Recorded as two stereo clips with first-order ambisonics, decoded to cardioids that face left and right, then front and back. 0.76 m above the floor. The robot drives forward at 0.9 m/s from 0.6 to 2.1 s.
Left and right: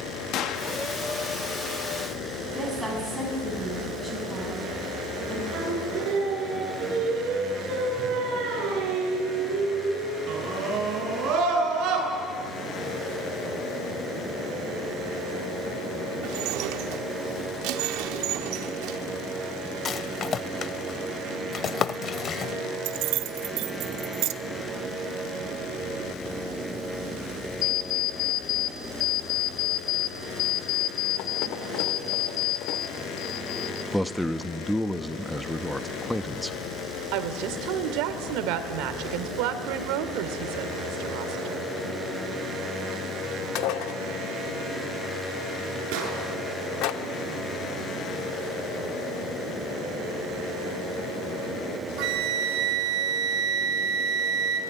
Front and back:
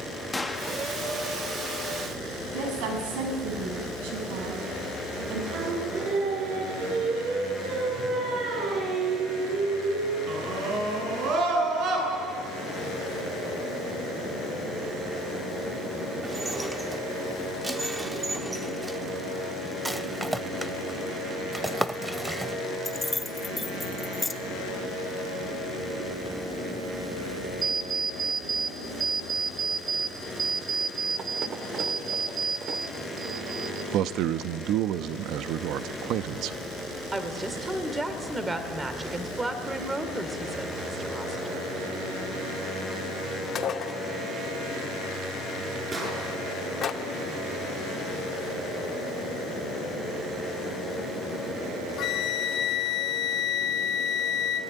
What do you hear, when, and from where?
0.3 s a gunshot: 80° left, 1.4 m; by 0.7 s 90° left, 1.4 m
2.5 s a woman speaking: 175° right, 6.5 m
5.5 s singing: 135° right, 5.5 m
10.3 s a scream: 140° right, 9.5 m
16.2 s dishes clattering: 100° right, 1.3 m
19.9 s a rattle: 100° left, 0.5 m
22.9 s keys jangling: 80° right, 0.8 m
27.6 s an alarm clock: 120° left, 1.3 m
33.9 s a man speaking: straight behind, 0.7 m
37.1 s a woman speaking: 100° right, 2.0 m
43.5 s dishes clattering: 60° left, 1.2 m
45.9 s an explosion: 110° right, 6.5 m
52.0 s a flute: 55° right, 1.0 m